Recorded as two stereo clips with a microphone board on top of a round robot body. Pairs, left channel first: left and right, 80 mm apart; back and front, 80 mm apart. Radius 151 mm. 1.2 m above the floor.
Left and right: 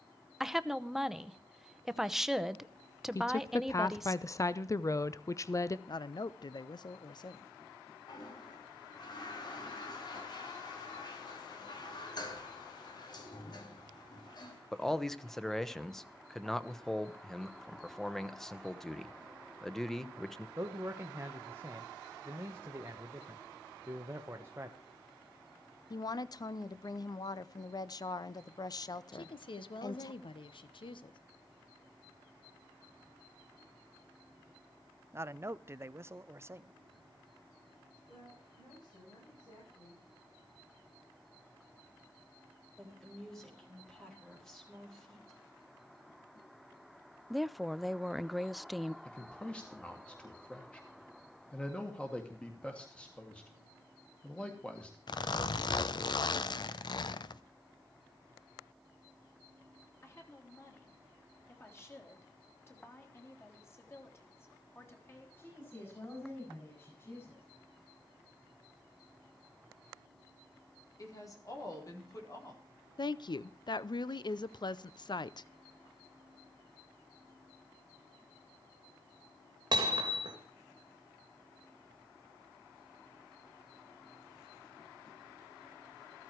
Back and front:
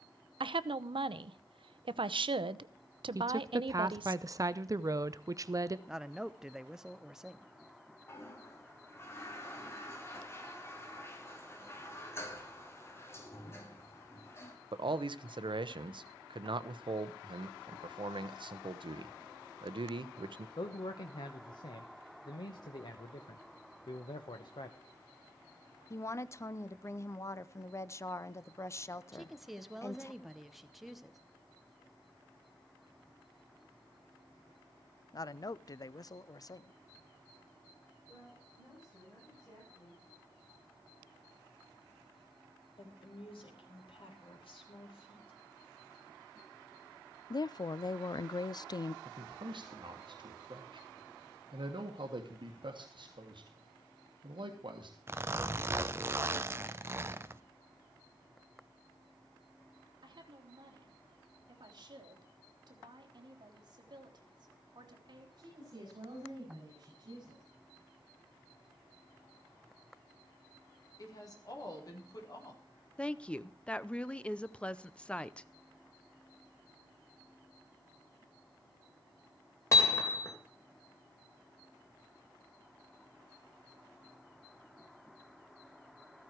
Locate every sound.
0.4 s a woman speaking: 5° right, 0.8 m
3.1 s a woman speaking: 45° left, 0.6 m
5.9 s a man speaking: 80° left, 0.6 m
8.1 s a toilet flushing: 120° left, 3 m
14.7 s a man speaking: 5° left, 1.0 m
20.6 s a man speaking: 150° right, 1.1 m
25.9 s a woman speaking: 125° left, 0.8 m
29.1 s a woman speaking: 85° left, 1.0 m
35.1 s a man speaking: 145° right, 0.6 m
38.1 s a woman speaking: 125° left, 9 m
42.8 s a woman speaking: 175° left, 5.5 m
47.3 s a woman speaking: straight behind, 0.5 m
49.0 s a man speaking: 15° left, 1.8 m
55.1 s a zipper: 60° left, 0.7 m
60.0 s a woman speaking: 30° left, 3.5 m
65.4 s a woman speaking: 30° left, 6.5 m
71.0 s a woman speaking: 140° left, 4 m
73.0 s a woman speaking: 105° left, 0.8 m
79.7 s hammering: 125° right, 1.8 m